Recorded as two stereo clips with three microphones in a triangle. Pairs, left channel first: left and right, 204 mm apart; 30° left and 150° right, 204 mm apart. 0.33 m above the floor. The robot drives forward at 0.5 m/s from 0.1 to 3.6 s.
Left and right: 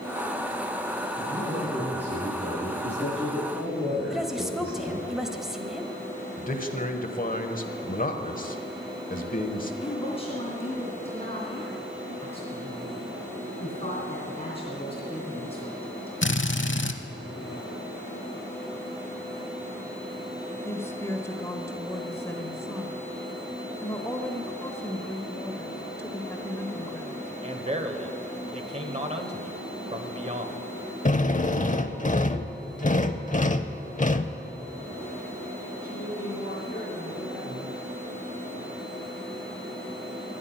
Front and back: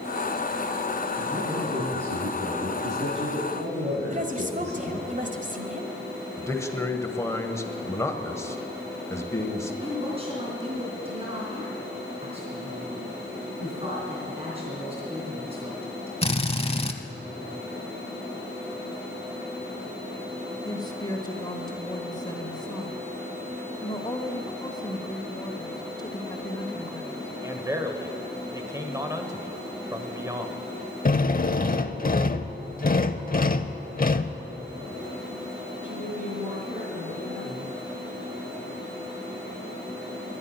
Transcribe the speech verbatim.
But as you spoke to him, you must have seen him? The dictionary defines monotonous as being... What shall I do with the eye? You thought that the bachelor was the ignorance with it. Their spirits are gone toward the setting sun, and are already crossing great waters to the happy hunting ground. And verily, it came not unto me from beyond.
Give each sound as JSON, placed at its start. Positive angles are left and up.
{"t": 1.2, "sound": "a man speaking", "azimuth_deg": -170, "distance_m": 5.0}
{"t": 4.1, "sound": "a woman speaking", "azimuth_deg": -175, "distance_m": 1.3}
{"t": 6.4, "sound": "a man speaking", "azimuth_deg": 100, "distance_m": 1.2}
{"t": 9.8, "sound": "a woman speaking", "azimuth_deg": 150, "distance_m": 3.0}
{"t": 16.2, "sound": "a drill", "azimuth_deg": 85, "distance_m": 0.8}
{"t": 20.6, "sound": "a woman speaking", "azimuth_deg": 40, "distance_m": 1.3}
{"t": 27.4, "sound": "a man speaking", "azimuth_deg": -90, "distance_m": 1.2}
{"t": 31.1, "sound": "a drill", "azimuth_deg": 55, "distance_m": 0.5}
{"t": 35.8, "sound": "a woman speaking", "azimuth_deg": 160, "distance_m": 6.5}